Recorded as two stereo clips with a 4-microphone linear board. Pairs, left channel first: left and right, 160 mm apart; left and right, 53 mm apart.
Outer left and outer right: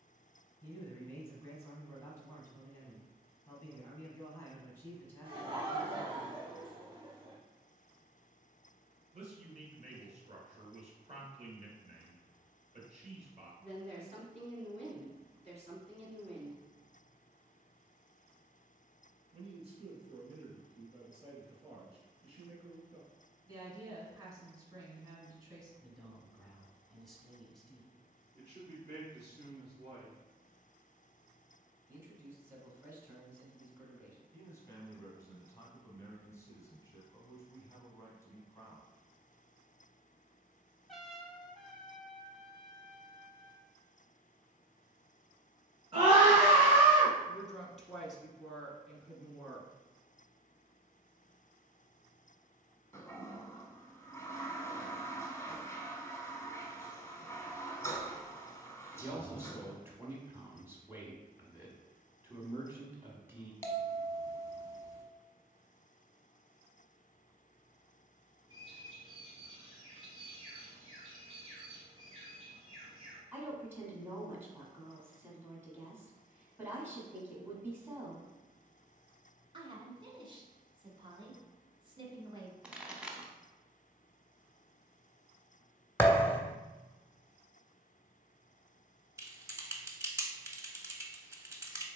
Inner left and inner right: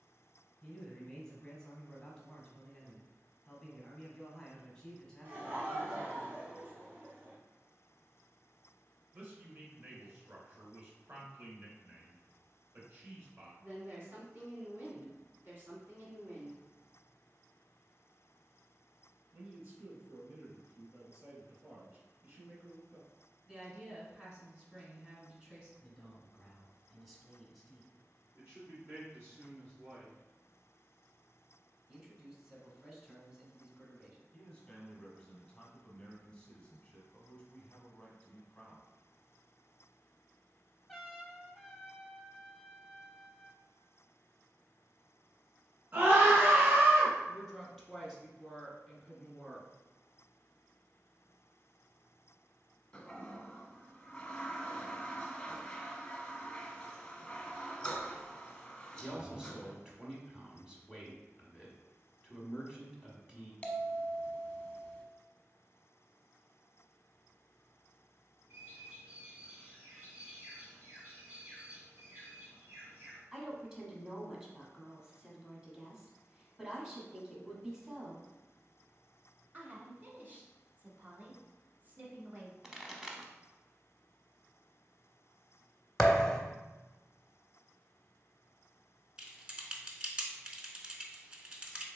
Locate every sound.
0.6 s a man speaking: 15° left (ahead or behind), 1.3 m
5.2 s laughter: 35° right (ahead or behind), 1.7 m
9.1 s a man speaking: 45° right (ahead or behind), 1.8 m
13.6 s a woman speaking: 45° right (ahead or behind), 2.0 m
19.3 s a man speaking: 40° right (ahead or behind), 1.9 m
23.5 s a woman speaking: 20° right (ahead or behind), 2.0 m
25.8 s a man speaking: centre (ahead or behind), 1.0 m
28.3 s a man speaking: 45° right (ahead or behind), 1.9 m
31.9 s a man speaking: 15° right (ahead or behind), 1.3 m
34.3 s a man speaking: 20° left (ahead or behind), 1.1 m
40.9 s a trumpet: centre (ahead or behind), 0.7 m
45.9 s a scream: 40° right (ahead or behind), 1.7 m
47.3 s a woman speaking: centre (ahead or behind), 1.3 m
52.9 s a toilet flushing: 15° left (ahead or behind), 1.0 m
59.0 s a man speaking: 15° right (ahead or behind), 1.1 m
63.6 s a bell: 20° left (ahead or behind), 0.8 m
68.5 s a bird: 35° right (ahead or behind), 1.5 m
73.3 s a woman speaking: 15° right (ahead or behind), 1.4 m
79.5 s a woman speaking: 35° right (ahead or behind), 1.4 m
82.6 s a pop: 5° right (ahead or behind), 0.7 m
86.0 s a thud: 15° left (ahead or behind), 0.5 m
89.2 s typing on a keyboard: 20° right (ahead or behind), 0.7 m